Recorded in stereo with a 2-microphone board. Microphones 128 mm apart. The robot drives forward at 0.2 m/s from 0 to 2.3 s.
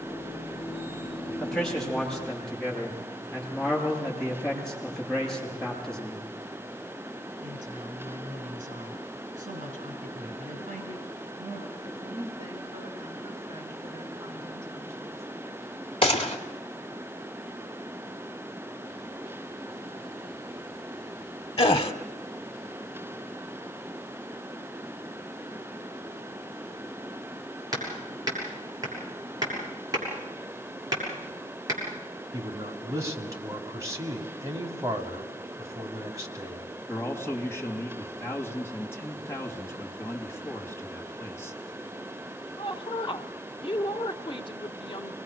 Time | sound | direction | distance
1.4 | a man speaking | 5° left (ahead or behind) | 8 m
7.4 | a woman speaking | 60° right (ahead or behind) | 5.5 m
11.7 | a woman speaking | 20° right (ahead or behind) | 3.5 m
16.0 | a gunshot | 40° left (ahead or behind) | 2 m
21.6 | a gasp | 45° left (ahead or behind) | 1.3 m
27.7 | hammering | 30° right (ahead or behind) | 7 m
32.3 | a man speaking | 25° right (ahead or behind) | 2.5 m
36.9 | a man speaking | 15° left (ahead or behind) | 3 m
42.6 | a woman speaking | 35° left (ahead or behind) | 1.0 m